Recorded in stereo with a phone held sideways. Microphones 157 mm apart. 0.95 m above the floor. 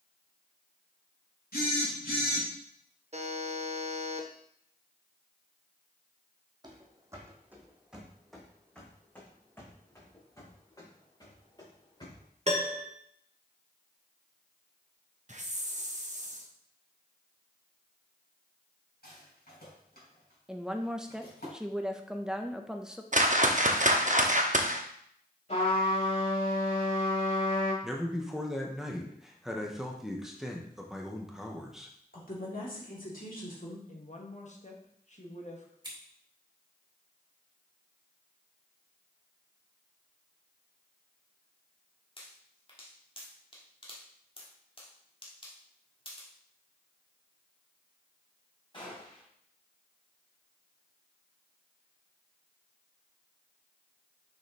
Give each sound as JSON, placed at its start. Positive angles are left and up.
{"t": 1.5, "sound": "a phone buzzing", "side_deg": 70, "distance_m": 2.5}
{"t": 3.1, "sound": "a buzzer", "side_deg": -45, "distance_m": 0.8}
{"t": 6.6, "sound": "running footsteps", "side_deg": -25, "distance_m": 1.6}
{"t": 12.5, "sound": "a piano", "side_deg": -45, "distance_m": 1.1}
{"t": 15.3, "sound": "a hiss", "side_deg": -50, "distance_m": 0.8}
{"t": 19.0, "sound": "a rattle", "side_deg": 70, "distance_m": 4.0}
{"t": 20.5, "sound": "a woman speaking", "side_deg": -5, "distance_m": 0.6}
{"t": 23.1, "sound": "a whoosh", "side_deg": -50, "distance_m": 0.7}
{"t": 25.5, "sound": "a trumpet", "side_deg": 45, "distance_m": 3.5}
{"t": 27.8, "sound": "a man speaking", "side_deg": 0, "distance_m": 0.9}
{"t": 32.1, "sound": "a woman speaking", "side_deg": 65, "distance_m": 2.5}
{"t": 33.9, "sound": "a woman speaking", "side_deg": 50, "distance_m": 1.3}
{"t": 35.8, "sound": "scissors", "side_deg": -30, "distance_m": 2.5}
{"t": 42.2, "sound": "a pop", "side_deg": 35, "distance_m": 1.4}
{"t": 48.7, "sound": "a gunshot", "side_deg": 30, "distance_m": 2.5}